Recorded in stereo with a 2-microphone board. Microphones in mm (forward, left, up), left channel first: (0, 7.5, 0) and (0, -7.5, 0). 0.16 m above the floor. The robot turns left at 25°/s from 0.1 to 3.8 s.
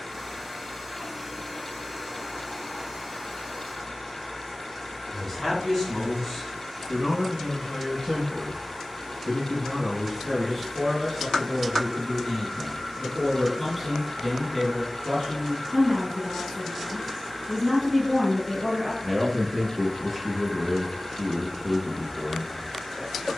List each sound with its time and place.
5.1 s a man speaking: 20° left (ahead or behind), 1.6 m
6.9 s a man speaking: centre (ahead or behind), 1.4 m
10.2 s a man speaking: 5° left (ahead or behind), 2 m
15.7 s a woman speaking: centre (ahead or behind), 1.3 m
19.0 s a man speaking: centre (ahead or behind), 1.4 m